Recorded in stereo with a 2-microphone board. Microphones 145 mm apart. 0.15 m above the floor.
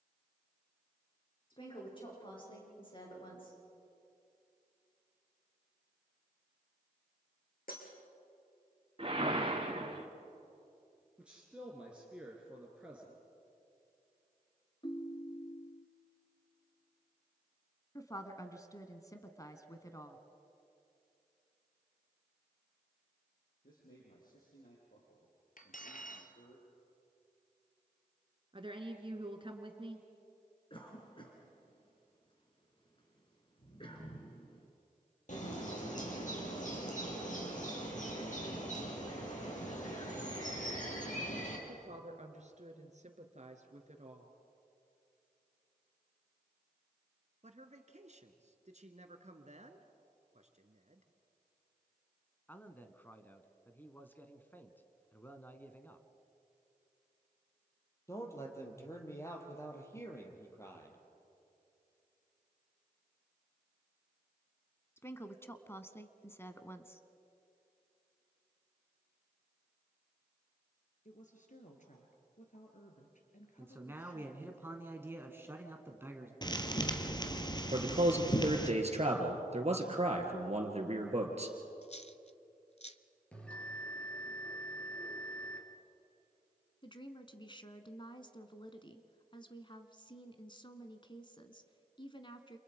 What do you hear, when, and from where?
1.5 s a woman speaking: 35° left (ahead or behind), 9 m
7.7 s breaking glass: 85° left, 4.5 m
9.0 s a whoosh: 40° right (ahead or behind), 3 m
11.2 s a man speaking: 10° right (ahead or behind), 2.5 m
14.8 s a ringtone: 30° left (ahead or behind), 1.3 m
17.9 s a woman speaking: 25° left (ahead or behind), 1.2 m
23.6 s a man speaking: 75° left (ahead or behind), 5 m
25.6 s cutlery clinking: 65° left (ahead or behind), 1.8 m
28.5 s a woman speaking: 35° right (ahead or behind), 1.6 m
30.7 s a cough: 35° left (ahead or behind), 2.5 m
35.3 s a bird: 60° left (ahead or behind), 5 m
41.7 s a woman speaking: 55° right (ahead or behind), 2.5 m
47.4 s a man speaking: 55° right (ahead or behind), 1.9 m
52.5 s a man speaking: 15° left (ahead or behind), 1.3 m
58.1 s a man speaking: 20° left (ahead or behind), 3.5 m
65.0 s a woman speaking: 15° left (ahead or behind), 1.0 m
71.0 s a woman speaking: 60° left (ahead or behind), 3 m
73.6 s a man speaking: 15° right (ahead or behind), 1.7 m
76.4 s a thud: 30° left (ahead or behind), 1.7 m
77.7 s a man speaking: 50° right (ahead or behind), 3 m
81.8 s a dropped coin: 50° left (ahead or behind), 0.7 m
83.3 s a bell: 10° left (ahead or behind), 3.5 m
86.8 s a woman speaking: 35° left (ahead or behind), 1.2 m